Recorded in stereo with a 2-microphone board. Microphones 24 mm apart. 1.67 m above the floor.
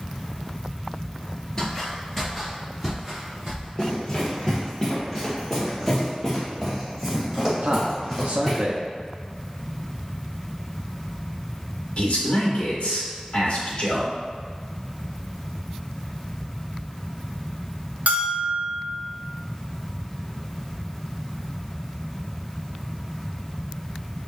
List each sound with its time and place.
1.6 s footsteps: 15° left (ahead or behind), 1.9 m; by 3.7 s 20° right (ahead or behind), 4 m
3.8 s running footsteps: 20° left (ahead or behind), 2.0 m; by 8.6 s 10° right (ahead or behind), 3.5 m
7.6 s a man speaking: 75° right (ahead or behind), 0.7 m
12.0 s a man speaking: 60° left (ahead or behind), 1.6 m
18.1 s a bell: 80° right, 0.6 m